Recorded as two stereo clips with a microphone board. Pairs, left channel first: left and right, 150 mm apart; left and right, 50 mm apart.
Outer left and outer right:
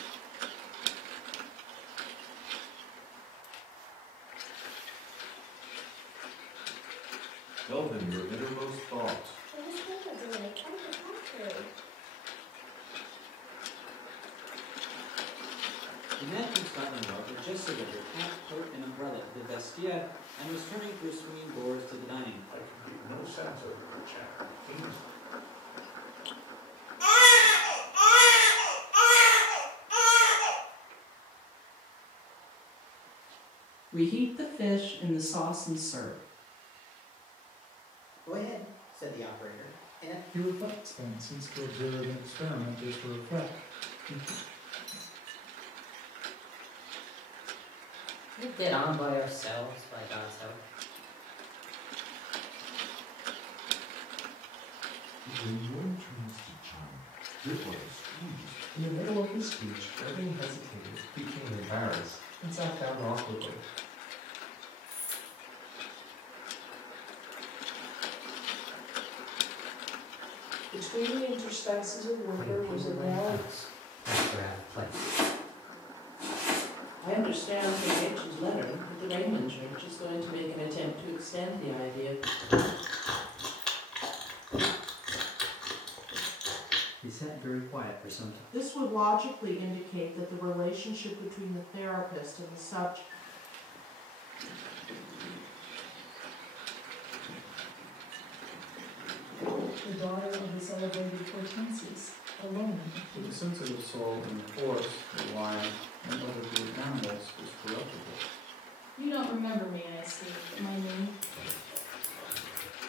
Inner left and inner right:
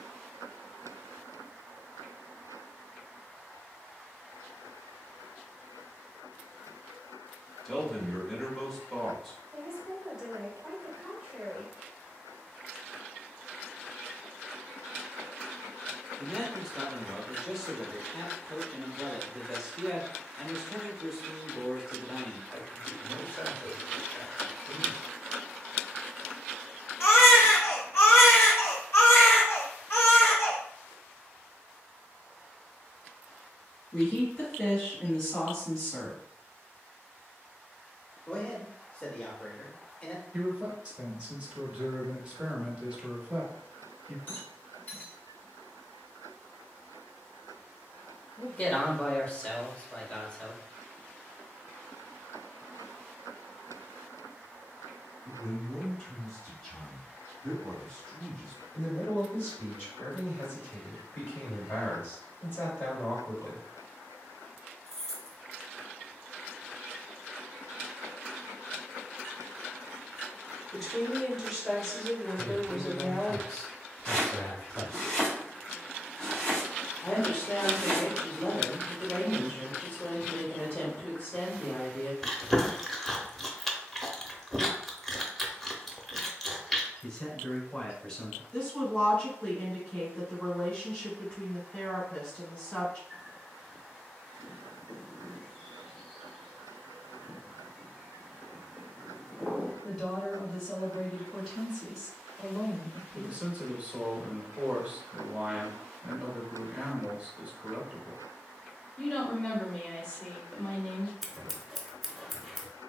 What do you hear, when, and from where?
7.7 s a man speaking: 5° left (ahead or behind), 1.0 m
9.5 s a woman speaking: 15° right (ahead or behind), 1.6 m
16.2 s a man speaking: 10° right (ahead or behind), 0.8 m
22.5 s a man speaking: 30° left (ahead or behind), 1.3 m
27.0 s a baby crying: 55° left (ahead or behind), 1.4 m
33.9 s a woman speaking: 5° left (ahead or behind), 1.8 m
38.3 s a man speaking: 20° left (ahead or behind), 0.9 m
40.3 s a man speaking: 25° right (ahead or behind), 0.9 m
44.3 s a rattle: 40° left (ahead or behind), 1.9 m
48.4 s a man speaking: 20° left (ahead or behind), 0.8 m
55.2 s a man speaking: 15° left (ahead or behind), 1.8 m
58.7 s a man speaking: 40° left (ahead or behind), 1.9 m
64.9 s keys jangling: 15° left (ahead or behind), 1.9 m
70.7 s a woman speaking: centre (ahead or behind), 1.4 m
72.4 s a man speaking: 20° left (ahead or behind), 1.8 m
74.0 s chopping: 15° left (ahead or behind), 1.6 m
77.0 s a woman speaking: 30° left (ahead or behind), 1.2 m
82.2 s chewing: 5° left (ahead or behind), 0.6 m
87.0 s a man speaking: 15° left (ahead or behind), 1.0 m
88.5 s a woman speaking: 20° left (ahead or behind), 1.4 m
93.1 s a bird: 5° right (ahead or behind), 1.0 m
99.8 s a woman speaking: 5° left (ahead or behind), 1.2 m
103.2 s a man speaking: 30° right (ahead or behind), 0.9 m
109.0 s a woman speaking: 20° left (ahead or behind), 1.1 m
111.2 s scissors: centre (ahead or behind), 0.6 m